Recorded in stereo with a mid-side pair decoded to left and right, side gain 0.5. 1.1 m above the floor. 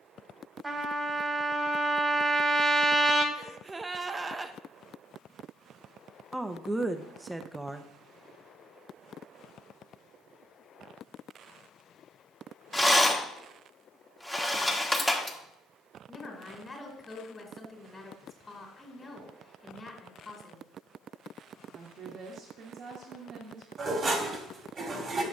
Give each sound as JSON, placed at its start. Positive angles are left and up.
{"t": 0.6, "sound": "a trumpet", "azimuth_deg": -25, "distance_m": 1.6}
{"t": 3.4, "sound": "a gasp", "azimuth_deg": -25, "distance_m": 0.6}
{"t": 6.3, "sound": "a woman speaking", "azimuth_deg": -15, "distance_m": 0.8}
{"t": 12.7, "sound": "a rattle", "azimuth_deg": 5, "distance_m": 1.3}
{"t": 16.1, "sound": "a woman speaking", "azimuth_deg": 20, "distance_m": 2.5}
{"t": 21.7, "sound": "a woman speaking", "azimuth_deg": -60, "distance_m": 1.5}
{"t": 23.8, "sound": "dishes clattering", "azimuth_deg": -45, "distance_m": 1.6}